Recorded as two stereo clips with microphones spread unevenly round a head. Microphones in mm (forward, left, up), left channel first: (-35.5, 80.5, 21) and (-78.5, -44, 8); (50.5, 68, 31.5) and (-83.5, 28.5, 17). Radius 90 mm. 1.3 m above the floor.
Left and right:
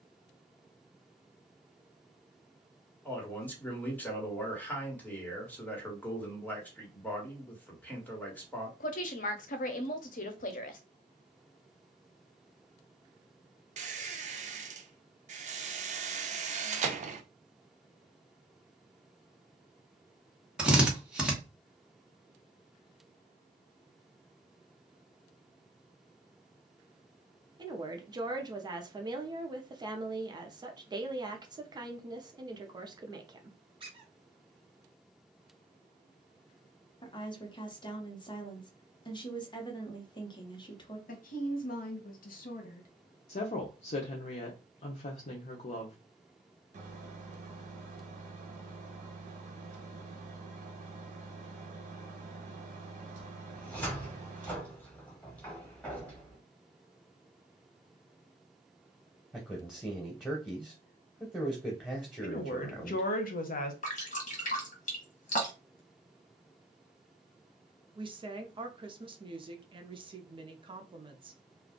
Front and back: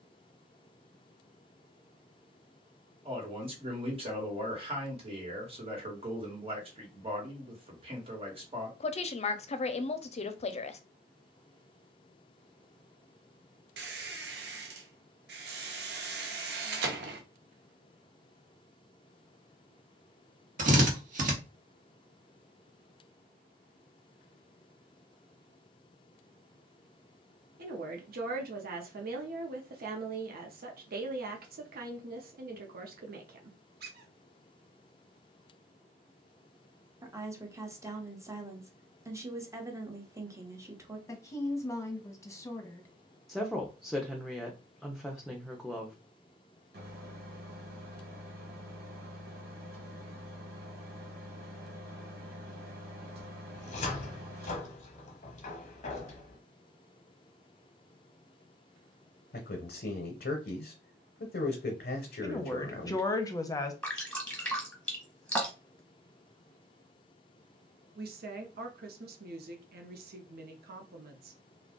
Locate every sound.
3.0 s a man speaking: 150° left, 1.5 m
8.8 s a woman speaking: 55° left, 0.6 m
13.8 s a squeak: 145° right, 0.5 m
20.6 s a drill: 170° left, 1.1 m
27.6 s a woman speaking: 170° right, 0.7 m
33.8 s a squeak: 160° right, 1.2 m
37.0 s a woman speaking: 125° left, 1.1 m
41.1 s a woman speaking: 85° left, 1.0 m
43.3 s a woman speaking: 105° left, 0.7 m
46.7 s a microwave: 140° right, 1.3 m
53.5 s a cupboard door: 10° right, 0.8 m
59.3 s a man speaking: 15° right, 0.6 m
62.2 s a woman speaking: 80° left, 0.8 m
63.8 s dripping: 95° left, 1.6 m
68.0 s a woman speaking: 160° right, 0.8 m